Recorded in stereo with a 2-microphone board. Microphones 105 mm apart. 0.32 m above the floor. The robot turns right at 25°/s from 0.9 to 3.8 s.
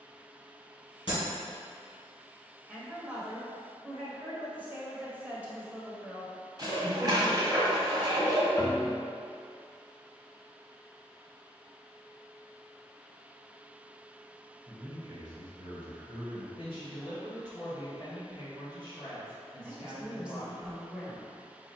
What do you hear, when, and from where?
1.1 s breaking glass: 60° left (ahead or behind), 1.9 m; by 1.2 s 55° left (ahead or behind), 1.9 m
2.7 s a woman speaking: 5° right (ahead or behind), 1.1 m; by 6.3 s 15° right (ahead or behind), 1.1 m
6.6 s dishes clattering: 40° right (ahead or behind), 1.0 m
8.6 s a piano: 40° left (ahead or behind), 0.7 m
14.7 s a man speaking: 30° right (ahead or behind), 1.4 m
16.6 s a woman speaking: 40° left (ahead or behind), 1.6 m
19.6 s a woman speaking: 10° right (ahead or behind), 0.9 m